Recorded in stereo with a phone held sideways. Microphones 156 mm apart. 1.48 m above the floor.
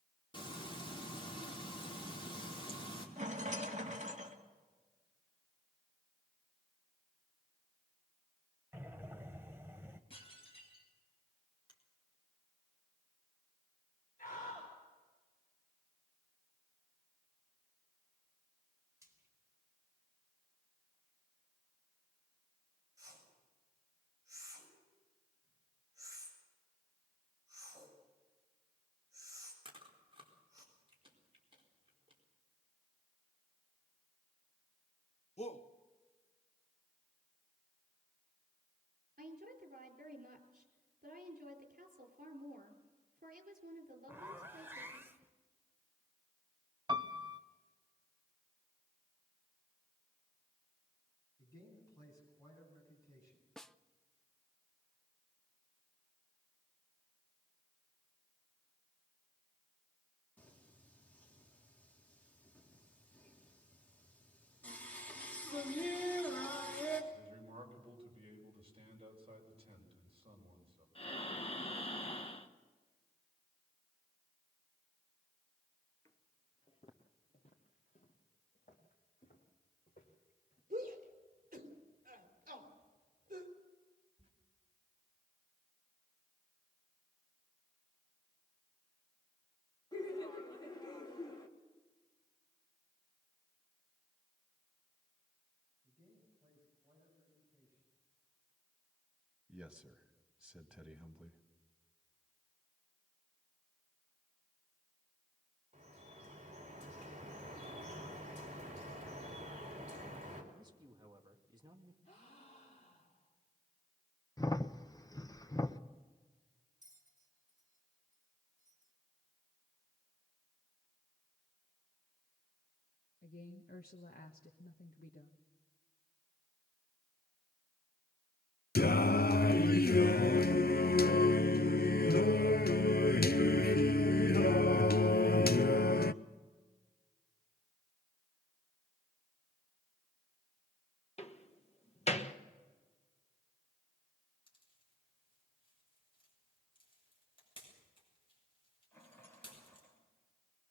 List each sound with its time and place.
0.3 s frying: 35° left (ahead or behind), 4.5 m
3.2 s a rattle: 50° right (ahead or behind), 2.5 m
8.7 s breathing: 15° right (ahead or behind), 1.4 m
10.1 s dishes clattering: 35° left (ahead or behind), 5.5 m
11.7 s a finger snap: 30° left (ahead or behind), 4 m
14.2 s a scream: 55° left (ahead or behind), 5 m
19.0 s frying: 20° right (ahead or behind), 4.5 m
23.0 s a whoosh: 20° right (ahead or behind), 7 m
29.6 s chewing: 35° right (ahead or behind), 4.5 m
35.4 s a shout: 45° left (ahead or behind), 1.3 m
39.2 s a woman speaking: 70° right (ahead or behind), 4.5 m
44.1 s a zipper: 15° right (ahead or behind), 1.3 m
46.9 s a piano: 25° right (ahead or behind), 0.9 m
51.4 s a man speaking: 25° left (ahead or behind), 9.5 m
53.6 s a snare drum: 5° left (ahead or behind), 0.5 m
60.4 s singing: 10° left (ahead or behind), 3.5 m
67.1 s a man speaking: 40° right (ahead or behind), 6 m
71.0 s breathing: 40° left (ahead or behind), 1.2 m
76.0 s footsteps: 20° left (ahead or behind), 1.5 m; by 80.6 s 55° left (ahead or behind), 6.5 m
80.7 s a shout: 60° right (ahead or behind), 3.5 m
84.2 s a squeak: 40° right (ahead or behind), 2.5 m
89.9 s laughter: 25° left (ahead or behind), 3 m
95.8 s a man speaking: 20° right (ahead or behind), 8.5 m
99.5 s a man speaking: centre (ahead or behind), 1.5 m
105.7 s dripping: 50° right (ahead or behind), 4 m
110.5 s a man speaking: 25° right (ahead or behind), 2 m
112.0 s a gasp: 45° left (ahead or behind), 4 m
114.4 s a crack: 25° left (ahead or behind), 0.7 m
116.8 s a bell: 50° right (ahead or behind), 2.5 m
123.2 s a woman speaking: 75° left (ahead or behind), 1.2 m
128.8 s singing: 80° left, 0.6 m
141.2 s a door slam: 40° left (ahead or behind), 1.1 m
144.5 s a pop: 35° left (ahead or behind), 8 m
148.9 s a rattle: 15° left (ahead or behind), 5 m